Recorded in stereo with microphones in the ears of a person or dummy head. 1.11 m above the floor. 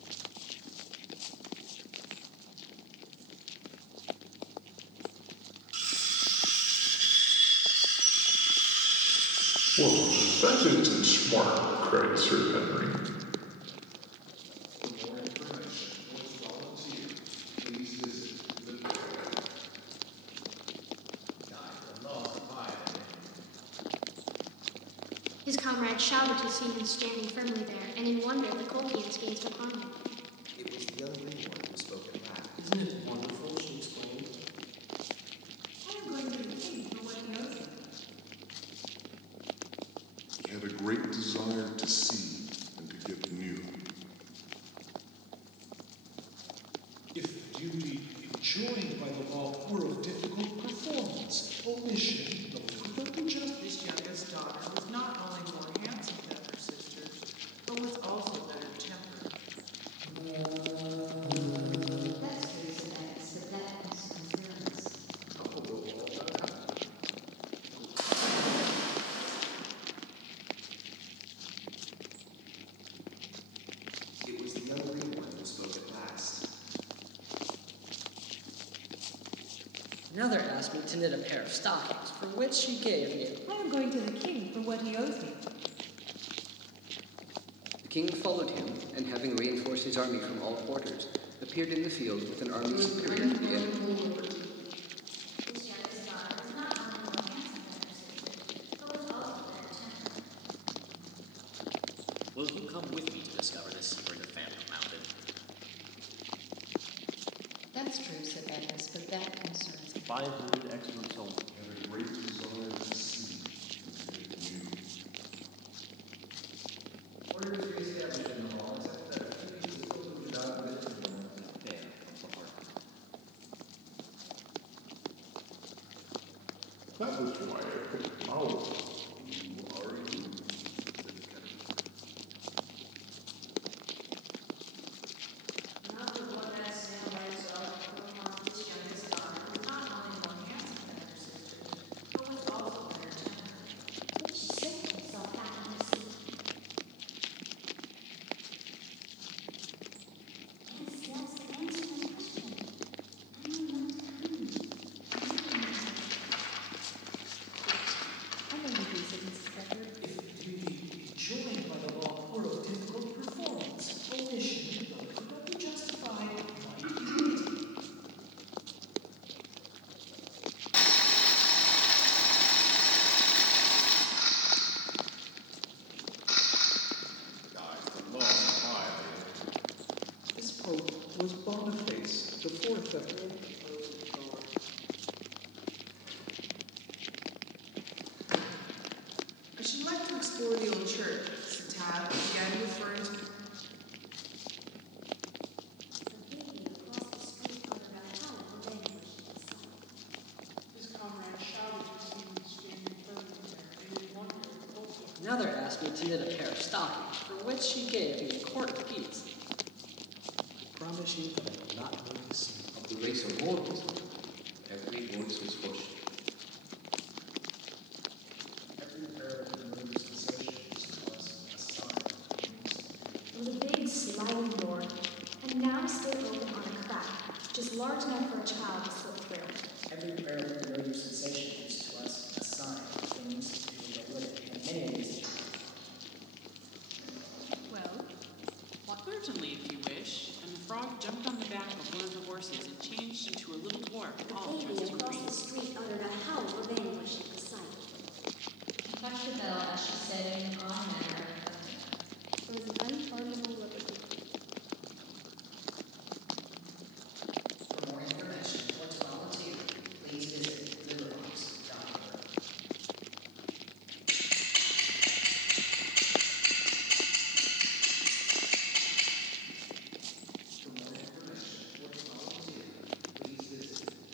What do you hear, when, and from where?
5.7 s cutlery clinking: 45° right (ahead or behind), 0.5 m
9.8 s a man speaking: 10° right (ahead or behind), 1.3 m
14.8 s a man speaking: 65° right (ahead or behind), 2 m
18.8 s knocking: 80° right, 1.9 m
21.5 s a man speaking: 15° left (ahead or behind), 0.9 m
25.5 s a woman speaking: 70° right (ahead or behind), 0.9 m
30.6 s a man speaking: 20° left (ahead or behind), 0.8 m
32.6 s a man speaking: 70° right (ahead or behind), 1.5 m
35.9 s a woman speaking: 70° right (ahead or behind), 1.6 m
40.4 s a man speaking: 5° right (ahead or behind), 0.7 m
47.1 s a man speaking: 40° right (ahead or behind), 1.3 m
53.6 s a woman speaking: 60° right (ahead or behind), 1.3 m
60.0 s singing: 70° right (ahead or behind), 1.4 m
62.2 s a woman speaking: 75° right (ahead or behind), 1.6 m
65.3 s a man speaking: 80° right, 1.3 m
68.0 s a splash: 80° right, 3.5 m
74.2 s a man speaking: 60° right (ahead or behind), 1.7 m
80.1 s a man speaking: 50° right (ahead or behind), 0.6 m
83.5 s a woman speaking: 30° right (ahead or behind), 0.5 m
87.8 s a man speaking: 10° right (ahead or behind), 0.5 m
92.7 s a woman speaking: 75° right (ahead or behind), 2 m
95.5 s a woman speaking: 75° right (ahead or behind), 3 m
102.3 s a man speaking: 15° right (ahead or behind), 0.6 m
107.7 s a woman speaking: 30° left (ahead or behind), 0.8 m
110.1 s a man speaking: 5° right (ahead or behind), 0.6 m
111.5 s a man speaking: 15° right (ahead or behind), 1.7 m
117.3 s a man speaking: 85° right, 3.5 m
121.3 s a man speaking: 35° right (ahead or behind), 0.5 m
127.0 s a man speaking: 40° right (ahead or behind), 0.8 m
129.2 s a man speaking: 25° right (ahead or behind), 1.3 m
135.8 s a woman speaking: 40° right (ahead or behind), 1.8 m
138.4 s a woman speaking: 75° right (ahead or behind), 3 m
144.2 s a woman speaking: 40° right (ahead or behind), 1.3 m
150.7 s a woman speaking: 20° right (ahead or behind), 3.5 m
155.1 s a rattle: 25° left (ahead or behind), 0.7 m
158.5 s a woman speaking: 20° left (ahead or behind), 0.6 m
160.0 s a man speaking: 50° right (ahead or behind), 1.8 m
166.8 s throat clearing: 80° right, 1.5 m
170.7 s boiling: 10° left (ahead or behind), 0.5 m
174.2 s a camera shutter: 10° left (ahead or behind), 0.9 m
177.5 s a man speaking: 30° right (ahead or behind), 1.0 m
180.3 s a woman speaking: 25° left (ahead or behind), 0.7 m
183.1 s a drawer: 20° right (ahead or behind), 1.1 m
189.6 s a woman speaking: 65° right (ahead or behind), 1.5 m
192.1 s a snare drum: 45° right (ahead or behind), 1.5 m
196.1 s a woman speaking: 50° right (ahead or behind), 1.7 m
200.7 s a woman speaking: 30° right (ahead or behind), 2.0 m
205.2 s a man speaking: 5° left (ahead or behind), 0.6 m
210.6 s a man speaking: 15° right (ahead or behind), 0.8 m
212.8 s a man speaking: 20° right (ahead or behind), 1.2 m
218.8 s a man speaking: 10° right (ahead or behind), 2 m
223.3 s a woman speaking: 20° right (ahead or behind), 1.5 m
229.9 s a man speaking: 35° right (ahead or behind), 1.4 m
235.2 s a toilet flushing: 70° right (ahead or behind), 2.5 m
237.7 s a woman speaking: 55° right (ahead or behind), 0.7 m
239.1 s a woman speaking: 5° right (ahead or behind), 0.6 m
244.3 s a woman speaking: 15° right (ahead or behind), 1.0 m
248.8 s a woman speaking: 20° right (ahead or behind), 1.6 m
252.5 s a woman speaking: 35° right (ahead or behind), 0.7 m
257.7 s a man speaking: 70° right (ahead or behind), 3.5 m
264.1 s ticking: 25° right (ahead or behind), 1.4 m
270.6 s a man speaking: 65° right (ahead or behind), 1.9 m